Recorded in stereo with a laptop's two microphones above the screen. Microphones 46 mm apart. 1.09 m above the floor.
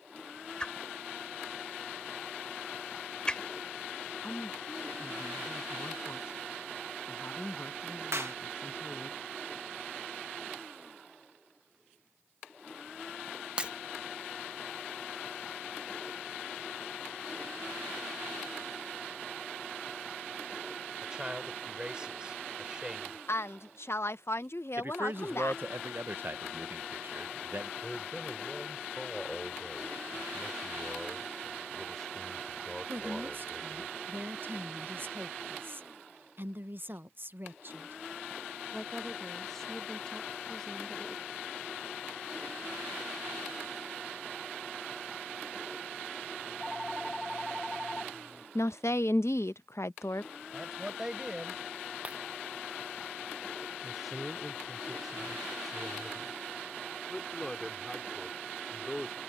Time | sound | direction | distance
0.6 | a whoosh | 20° left (ahead or behind) | ?
4.2 | a woman speaking | 65° left (ahead or behind) | ?
8.1 | a clap | 70° right (ahead or behind) | ?
13.6 | breaking glass | 25° right (ahead or behind) | ?
21.0 | a man speaking | 20° right (ahead or behind) | ?
23.3 | a woman speaking | 65° left (ahead or behind) | ?
24.8 | a man speaking | 50° right (ahead or behind) | ?
27.8 | a man speaking | 10° left (ahead or behind) | ?
32.9 | a woman speaking | 50° right (ahead or behind) | ?
38.7 | a woman speaking | 10° left (ahead or behind) | ?
46.4 | a phone ringing | 15° left (ahead or behind) | ?
48.5 | a woman speaking | 80° left | ?
50.5 | a man speaking | 15° right (ahead or behind) | ?
52.0 | breaking glass | 30° right (ahead or behind) | ?
53.8 | a man speaking | 5° right (ahead or behind) | ?
57.1 | a man speaking | 10° left (ahead or behind) | ?